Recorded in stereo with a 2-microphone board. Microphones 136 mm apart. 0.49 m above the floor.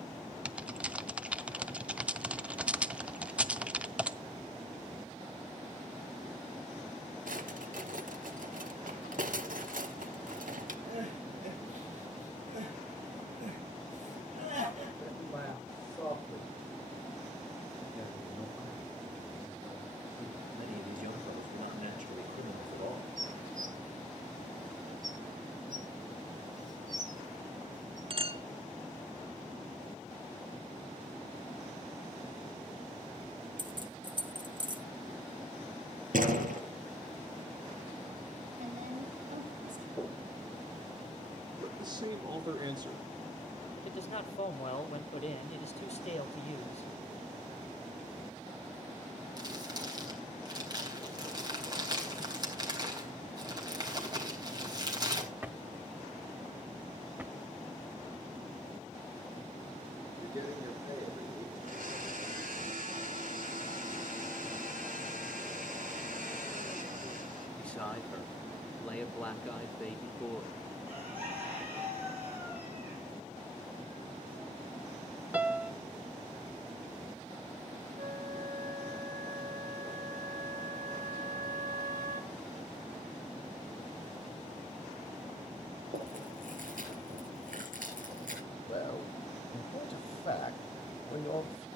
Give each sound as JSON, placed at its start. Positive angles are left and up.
{"t": 0.5, "sound": "typing on a keyboard", "side_deg": -10, "distance_m": 0.5}
{"t": 7.3, "sound": "a drawer", "side_deg": -85, "distance_m": 1.1}
{"t": 10.8, "sound": "crying", "side_deg": -60, "distance_m": 8.0}
{"t": 15.0, "sound": "a man speaking", "side_deg": 5, "distance_m": 8.0}
{"t": 17.9, "sound": "a man speaking", "side_deg": 0, "distance_m": 4.0}
{"t": 20.5, "sound": "a man speaking", "side_deg": -80, "distance_m": 6.0}
{"t": 23.2, "sound": "dishes clattering", "side_deg": -80, "distance_m": 3.5}
{"t": 28.1, "sound": "a clink", "side_deg": -40, "distance_m": 0.9}
{"t": 33.6, "sound": "keys jangling", "side_deg": -35, "distance_m": 1.0}
{"t": 36.1, "sound": "a door slam", "side_deg": -85, "distance_m": 6.0}
{"t": 38.6, "sound": "a woman speaking", "side_deg": -70, "distance_m": 3.0}
{"t": 40.0, "sound": "knocking", "side_deg": -10, "distance_m": 7.0}
{"t": 41.6, "sound": "a man speaking", "side_deg": -35, "distance_m": 1.1}
{"t": 43.8, "sound": "a man speaking", "side_deg": 55, "distance_m": 1.5}
{"t": 49.4, "sound": "crumpling", "side_deg": -30, "distance_m": 3.5}
{"t": 55.4, "sound": "a drawer", "side_deg": -15, "distance_m": 0.6}
{"t": 60.2, "sound": "a man speaking", "side_deg": -25, "distance_m": 6.5}
{"t": 61.5, "sound": "a blender", "side_deg": -80, "distance_m": 3.0}
{"t": 67.6, "sound": "a man speaking", "side_deg": 10, "distance_m": 1.3}
{"t": 70.9, "sound": "a bird", "side_deg": -15, "distance_m": 8.0}
{"t": 75.3, "sound": "a piano", "side_deg": -10, "distance_m": 0.6}
{"t": 78.0, "sound": "a flute", "side_deg": -85, "distance_m": 1.5}
{"t": 85.9, "sound": "chewing", "side_deg": -80, "distance_m": 5.5}
{"t": 88.7, "sound": "a man speaking", "side_deg": 45, "distance_m": 1.8}